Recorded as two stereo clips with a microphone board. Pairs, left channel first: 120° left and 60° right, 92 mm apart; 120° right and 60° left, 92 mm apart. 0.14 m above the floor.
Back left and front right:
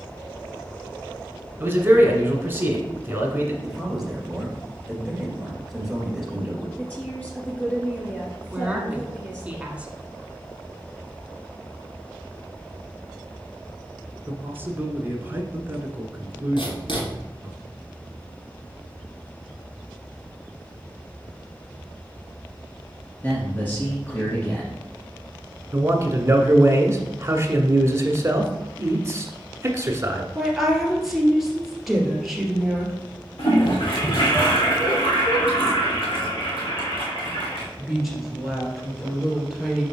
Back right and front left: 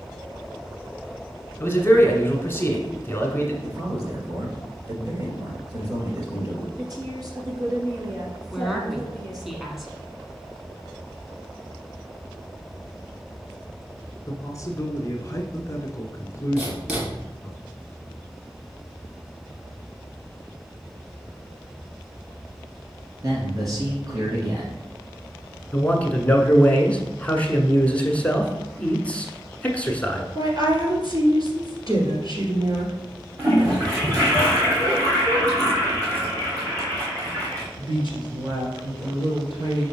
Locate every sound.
1.6 s a man speaking: 85° right, 1.6 m
3.6 s a man speaking: 25° left, 2.5 m
6.8 s a woman speaking: 55° left, 2.5 m
8.5 s a woman speaking: 25° right, 1.3 m
14.3 s a man speaking: 100° right, 1.5 m
16.6 s writing: 130° left, 3.5 m
23.2 s a man speaking: 65° left, 1.9 m
25.7 s a man speaking: 55° right, 1.2 m
30.4 s a woman speaking: 25° left, 2.5 m
33.4 s a toilet flushing: 110° left, 3 m
37.8 s a woman speaking: 30° left, 2.5 m